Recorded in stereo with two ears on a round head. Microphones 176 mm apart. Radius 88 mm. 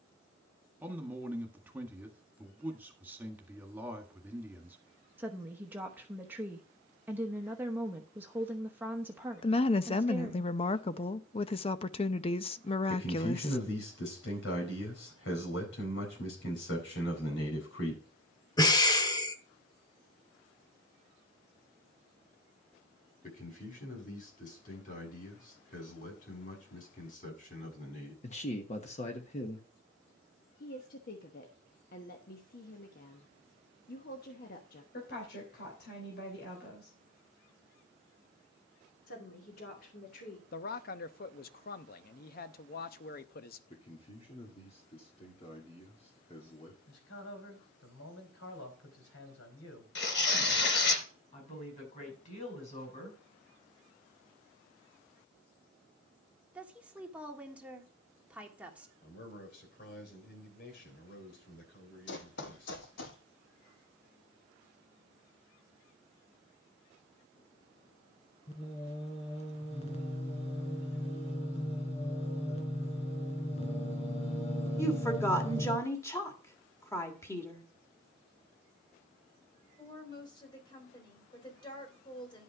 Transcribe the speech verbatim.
On the morning of the twentieth, the woods were seen to be alive with Indians. Suddenly he dropped from the tree, and in another moment was holding the fronds apart. The man is eminently remarkable, with his opportunities miraculous. The confusion of these distinct ideas has led to much misconception of the native creed. The confusion of these distinct ideas has led to much misconception of the native. And she by the side of him. He is to think of it, and let me see him again. You hold your head up, Jeff. Kirkpatrick caught Tiny by the elbows. Suddenly he dropped from the tree. The rock underfoot was crumbling, and he had to watch where he put his... The confusion of these distinct ideas has led... Miss Conover, the moment Karloff puts his hands on you, I believe a great deal is over. Does he sleep all winter? Piped up. A murmur of surprise and indignation arose from the congregating guests. You've forgotten Johnny Chuck, cried Peter. Foremost of the company, with a dark golden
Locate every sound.
0.8 s a man speaking: 10° right (ahead or behind), 1.7 m
5.2 s a woman speaking: 10° right (ahead or behind), 0.9 m
9.4 s a woman speaking: 30° left (ahead or behind), 0.5 m
12.9 s a man speaking: 70° left (ahead or behind), 4 m
18.6 s breathing: 20° left (ahead or behind), 0.8 m
23.2 s a man speaking: 45° left (ahead or behind), 6 m
28.2 s a man speaking: 35° left (ahead or behind), 1.2 m
30.6 s a woman speaking: 50° left (ahead or behind), 1.1 m
34.9 s a woman speaking: 55° left (ahead or behind), 3 m
39.1 s a woman speaking: 55° left (ahead or behind), 2.5 m
40.5 s a man speaking: 50° left (ahead or behind), 0.7 m
43.7 s a man speaking: 30° left (ahead or behind), 2 m
46.9 s a man speaking: 75° left (ahead or behind), 4 m
50.0 s tearing paper: 60° left (ahead or behind), 3.5 m
51.3 s a woman speaking: 40° left (ahead or behind), 5.5 m
56.5 s a woman speaking: 5° right (ahead or behind), 1.7 m
59.0 s a man speaking: 55° left (ahead or behind), 4 m
62.1 s running footsteps: 65° left (ahead or behind), 1.9 m; by 63.2 s 70° left (ahead or behind), 2.5 m
68.5 s singing: 35° left (ahead or behind), 2 m
74.8 s a woman speaking: 15° left (ahead or behind), 1.8 m
79.8 s a woman speaking: 25° left (ahead or behind), 3.5 m